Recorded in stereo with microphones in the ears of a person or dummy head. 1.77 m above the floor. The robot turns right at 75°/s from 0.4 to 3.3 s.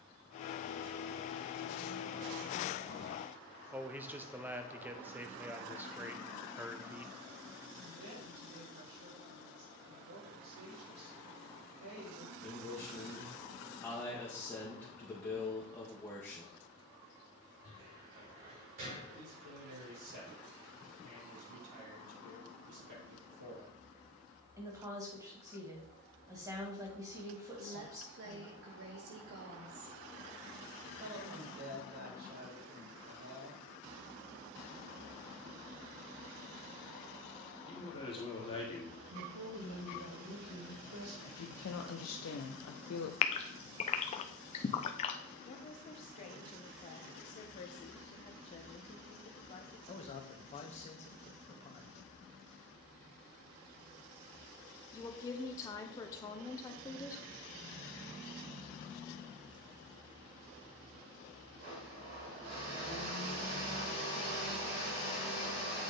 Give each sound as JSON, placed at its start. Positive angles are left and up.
{"t": 3.7, "sound": "a man speaking", "side_deg": -10, "distance_m": 0.6}
{"t": 7.8, "sound": "a woman speaking", "side_deg": -80, "distance_m": 4.0}
{"t": 12.4, "sound": "a man speaking", "side_deg": 15, "distance_m": 1.3}
{"t": 17.6, "sound": "a cupboard door", "side_deg": -50, "distance_m": 3.5}
{"t": 19.1, "sound": "a man speaking", "side_deg": -60, "distance_m": 4.5}
{"t": 24.6, "sound": "a woman speaking", "side_deg": -15, "distance_m": 2.0}
{"t": 27.6, "sound": "a woman speaking", "side_deg": -65, "distance_m": 2.0}
{"t": 30.9, "sound": "a man speaking", "side_deg": -55, "distance_m": 2.5}
{"t": 37.7, "sound": "a man speaking", "side_deg": 35, "distance_m": 1.6}
{"t": 39.1, "sound": "a woman speaking", "side_deg": -90, "distance_m": 3.5}
{"t": 41.3, "sound": "a woman speaking", "side_deg": 80, "distance_m": 0.6}
{"t": 43.2, "sound": "a gasp", "side_deg": 35, "distance_m": 0.6}
{"t": 45.5, "sound": "a woman speaking", "side_deg": 35, "distance_m": 0.9}
{"t": 49.9, "sound": "a man speaking", "side_deg": 40, "distance_m": 1.0}
{"t": 54.9, "sound": "a woman speaking", "side_deg": 20, "distance_m": 0.9}
{"t": 61.6, "sound": "a blender", "side_deg": -70, "distance_m": 4.5}